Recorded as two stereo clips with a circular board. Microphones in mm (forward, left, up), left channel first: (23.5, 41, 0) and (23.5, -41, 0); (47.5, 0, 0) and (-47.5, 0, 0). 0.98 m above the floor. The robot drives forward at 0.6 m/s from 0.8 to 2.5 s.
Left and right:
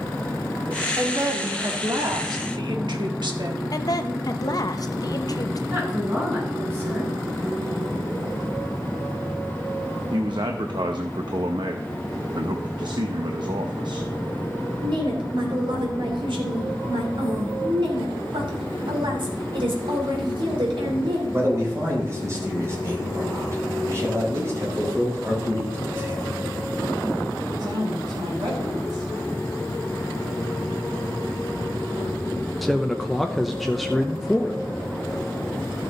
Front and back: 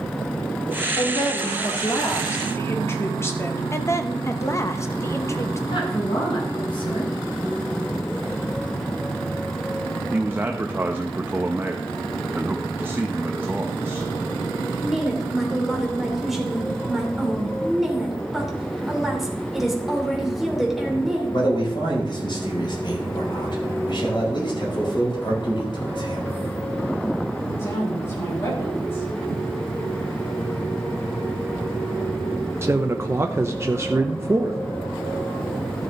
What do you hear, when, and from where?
1.0 s a woman speaking: 40° right, 2 m; by 3.6 s 65° right, 1.5 m
3.7 s a woman speaking: 55° left, 0.9 m
5.7 s a woman speaking: 30° right, 6.5 m
10.1 s a man speaking: 115° right, 0.7 m
14.8 s a woman speaking: 95° right, 2.5 m
21.3 s a man speaking: 35° right, 5 m
27.6 s a woman speaking: 60° right, 5.5 m
32.6 s a man speaking: straight behind, 0.7 m